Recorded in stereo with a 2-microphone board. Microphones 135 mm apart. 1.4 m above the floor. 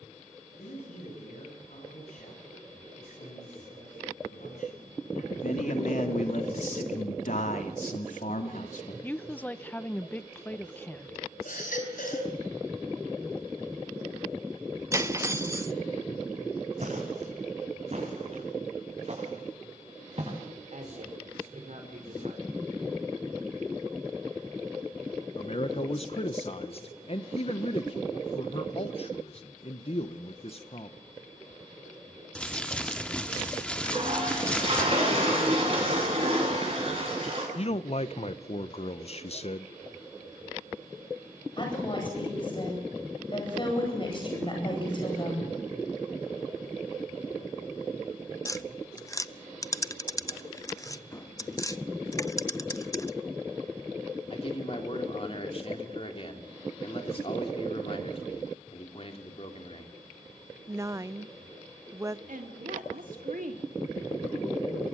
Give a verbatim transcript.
Many a man we left sick and died some farmhouse. Youth is like having a big plate of candy. America was criticized and even ridiculed for her altruism in dealing with this problem. You don't like my poor girls, she said. Otherwise, Kingston, they're filled with mixture from that baby sugar. I give you my word of honor to stand to her again, and let this always be a reminder for you, and he pointed to the broken ring. Nine. What? And what a spring!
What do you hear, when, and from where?
0.6 s a man speaking: 80° left, 9.5 m
5.4 s a man speaking: 70° left (ahead or behind), 2.5 m
9.0 s a woman speaking: 15° left (ahead or behind), 0.6 m
11.4 s a baby crying: 80° left, 4.5 m
14.9 s cutlery clinking: 20° right (ahead or behind), 0.5 m
16.8 s footsteps: 55° right (ahead or behind), 3.5 m; by 20.4 s 50° right (ahead or behind), 7 m
20.7 s a man speaking: 60° right (ahead or behind), 5 m
25.4 s a man speaking: 45° left (ahead or behind), 1.1 m
32.4 s crumpling: 10° left (ahead or behind), 1.0 m
33.8 s a toilet flushing: 45° right (ahead or behind), 9 m
37.5 s a man speaking: 50° left (ahead or behind), 0.7 m
41.6 s a woman speaking: 35° left (ahead or behind), 9 m
48.5 s tapping: 25° left (ahead or behind), 0.5 m
54.3 s a man speaking: 45° left (ahead or behind), 3 m
60.7 s a woman speaking: 20° right (ahead or behind), 0.5 m
62.3 s a woman speaking: 80° right, 3 m